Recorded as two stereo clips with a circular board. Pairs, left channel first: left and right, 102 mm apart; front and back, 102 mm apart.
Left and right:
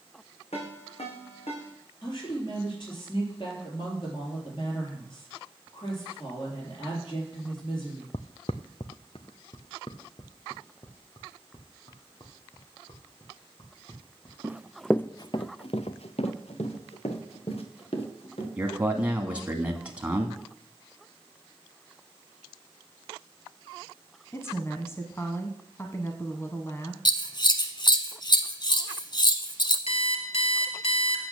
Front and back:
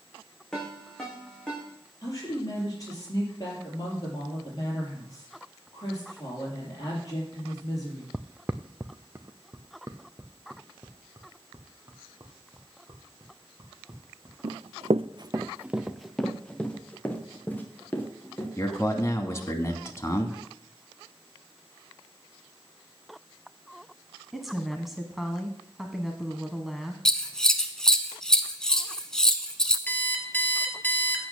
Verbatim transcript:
How should he manage to sneak back among them all at the manor house, crestfallen and abject in his misery? "You're what now?" whispered Ned to Tom. "It's the matter," said Polly, popping up with a little laugh.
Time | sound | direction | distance
0.5 | a ringtone | 85° left | 4.5 m
2.0 | a woman speaking | 50° left | 4.5 m
8.1 | footsteps | 100° left | 0.5 m
14.4 | running footsteps | 160° right | 0.7 m
18.6 | a man speaking | 25° right | 1.2 m
24.3 | a woman speaking | 95° left | 1.1 m
27.1 | scissors | 80° left | 1.0 m
29.9 | an alarm clock | 70° left | 1.6 m